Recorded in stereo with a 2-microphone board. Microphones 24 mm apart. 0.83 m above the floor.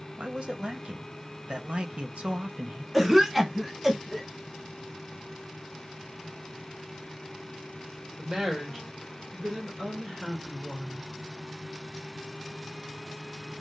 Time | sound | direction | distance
0.2 | a man speaking | 50° right (ahead or behind) | 0.6 m
2.9 | a cough | 5° right (ahead or behind) | 1.0 m
8.2 | a woman speaking | 20° right (ahead or behind) | 1.8 m